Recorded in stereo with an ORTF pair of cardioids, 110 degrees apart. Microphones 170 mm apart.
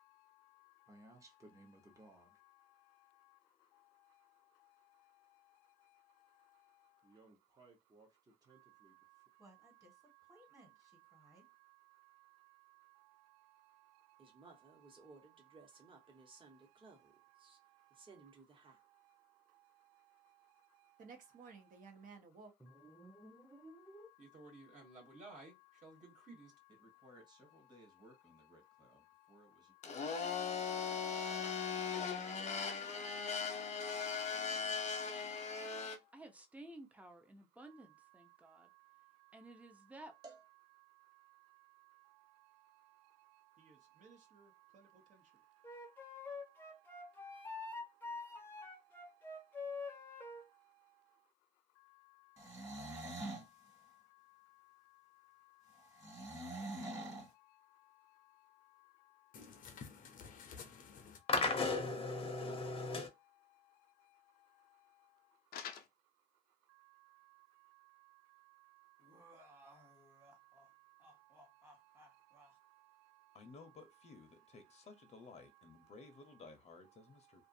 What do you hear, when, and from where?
0.9 s a man speaking: 20° right, 0.9 m
7.0 s a man speaking: 25° right, 0.8 m
9.4 s a woman speaking: 20° right, 1.5 m
14.2 s a woman speaking: 30° right, 1.2 m
21.0 s a woman speaking: 55° right, 1.0 m
22.6 s a whoosh: straight ahead, 0.8 m
24.2 s a man speaking: 45° right, 1.4 m
26.7 s a man speaking: 25° right, 1.6 m
29.8 s a blender: 45° left, 0.8 m
36.1 s a woman speaking: 10° right, 0.7 m
40.2 s a cowbell: 25° right, 0.6 m
43.6 s a man speaking: 50° right, 1.0 m
45.6 s a flute: 10° left, 0.7 m
52.4 s snoring: 20° right, 1.6 m
59.3 s writing: 55° left, 0.7 m
61.3 s a drill: 35° left, 0.7 m
65.5 s crumpling: 65° left, 0.5 m
69.0 s laughter: 15° right, 1.3 m
73.3 s a man speaking: 40° left, 0.7 m